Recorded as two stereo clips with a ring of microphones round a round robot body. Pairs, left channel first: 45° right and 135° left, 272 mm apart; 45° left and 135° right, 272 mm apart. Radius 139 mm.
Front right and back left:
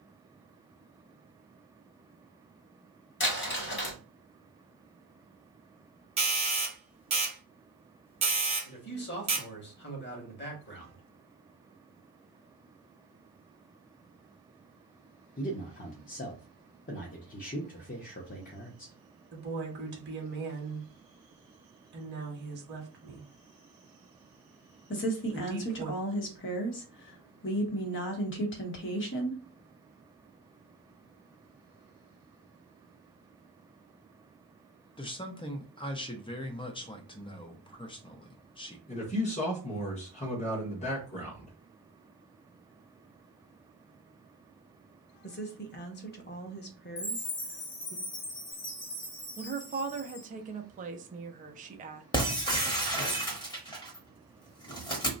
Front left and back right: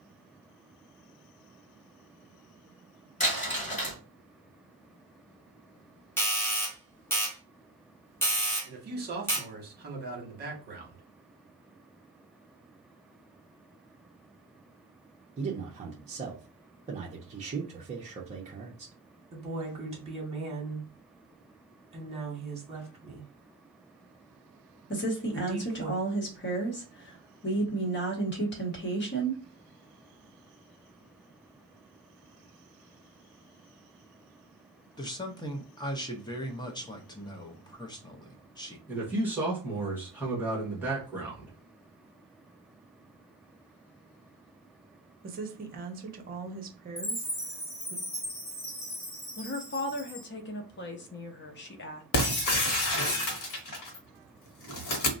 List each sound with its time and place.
3.2 s crumpling: 10° right, 1.6 m
6.2 s a doorbell: 110° left, 1.1 m
8.6 s a man speaking: 85° right, 1.2 m
15.4 s a man speaking: 85° right, 0.6 m
19.3 s a woman speaking: 165° left, 0.9 m
24.9 s a woman speaking: straight ahead, 0.9 m
35.0 s a man speaking: 5° right, 0.5 m
38.9 s a man speaking: 60° right, 1.0 m
45.2 s a woman speaking: 85° right, 0.8 m
47.0 s a chime: 20° right, 1.2 m
49.4 s a woman speaking: 80° left, 0.6 m
52.1 s breaking glass: 30° left, 0.8 m